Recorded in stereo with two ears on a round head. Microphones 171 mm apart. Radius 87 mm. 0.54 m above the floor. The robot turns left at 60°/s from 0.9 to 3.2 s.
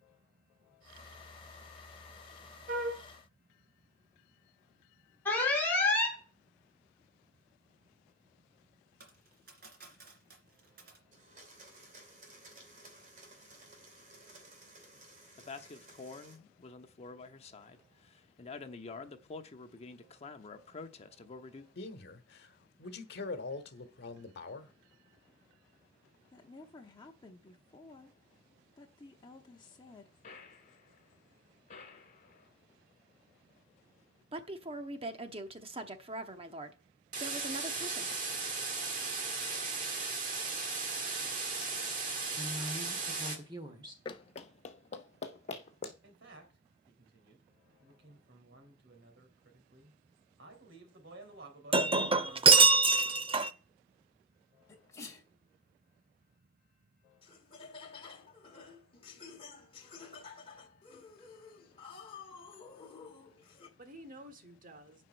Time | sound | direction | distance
2.7 | a flute | 40° right (ahead or behind) | 0.8 m
5.2 | an alarm | 10° left (ahead or behind) | 3.5 m
9.0 | a dropped coin | 50° right (ahead or behind) | 2.5 m
11.1 | a blender | 45° right (ahead or behind) | 2.5 m
15.4 | a man speaking | 35° left (ahead or behind) | 0.9 m
21.8 | a man speaking | 60° left (ahead or behind) | 1.3 m
26.3 | a woman speaking | 25° left (ahead or behind) | 0.8 m
30.2 | a gunshot | 45° left (ahead or behind) | 2 m
34.3 | a woman speaking | 30° right (ahead or behind) | 0.8 m
37.1 | a hiss | 45° right (ahead or behind) | 1.8 m
42.4 | a woman speaking | 25° right (ahead or behind) | 1.3 m
44.0 | running footsteps | 25° left (ahead or behind) | 0.5 m
46.0 | a man speaking | 65° right (ahead or behind) | 3 m
51.7 | breaking glass | 30° right (ahead or behind) | 0.5 m
54.7 | a sneeze | 15° left (ahead or behind) | 2.5 m
57.2 | laughter | 30° left (ahead or behind) | 1.8 m
63.8 | a woman speaking | 45° right (ahead or behind) | 1.4 m